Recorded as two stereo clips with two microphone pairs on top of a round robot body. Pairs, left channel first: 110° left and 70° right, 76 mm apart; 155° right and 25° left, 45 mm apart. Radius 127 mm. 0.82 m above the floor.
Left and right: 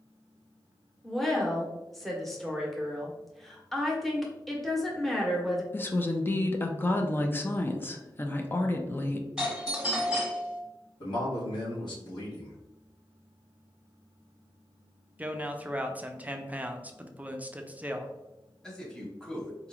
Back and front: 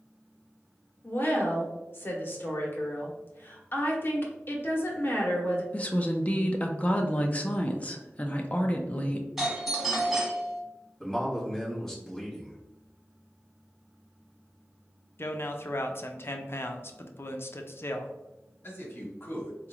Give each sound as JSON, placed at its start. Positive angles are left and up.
{"t": 1.0, "sound": "a woman speaking", "azimuth_deg": -145, "distance_m": 1.2}
{"t": 5.7, "sound": "a woman speaking", "azimuth_deg": 170, "distance_m": 0.6}
{"t": 9.4, "sound": "a doorbell", "azimuth_deg": -30, "distance_m": 1.4}
{"t": 11.0, "sound": "a man speaking", "azimuth_deg": 125, "distance_m": 1.6}
{"t": 15.2, "sound": "a man speaking", "azimuth_deg": -125, "distance_m": 0.6}
{"t": 18.6, "sound": "a man speaking", "azimuth_deg": -160, "distance_m": 1.3}